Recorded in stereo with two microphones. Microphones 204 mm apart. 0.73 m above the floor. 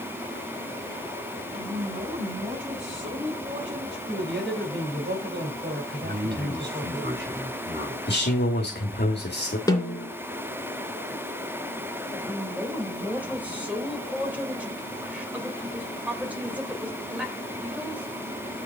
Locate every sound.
1.5 s a woman speaking: 30° right (ahead or behind), 5 m
4.1 s a man speaking: 60° right (ahead or behind), 4.5 m
6.0 s a man speaking: 65° right (ahead or behind), 4 m
8.1 s a man speaking: 65° left (ahead or behind), 1.3 m
9.7 s a snare drum: 20° left (ahead or behind), 2.5 m
12.1 s a woman speaking: 5° right (ahead or behind), 3 m